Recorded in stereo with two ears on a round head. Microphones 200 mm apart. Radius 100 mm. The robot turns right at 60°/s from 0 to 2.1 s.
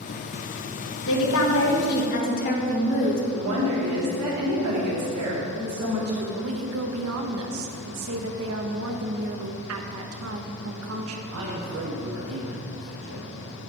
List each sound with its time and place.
1.1 s a woman speaking: 75° left, 1.6 m; by 3.2 s 135° left, 1.6 m
3.3 s a woman speaking: 80° right, 3 m
6.3 s a woman speaking: 65° right (ahead or behind), 1.1 m
11.3 s a man speaking: 65° right (ahead or behind), 2 m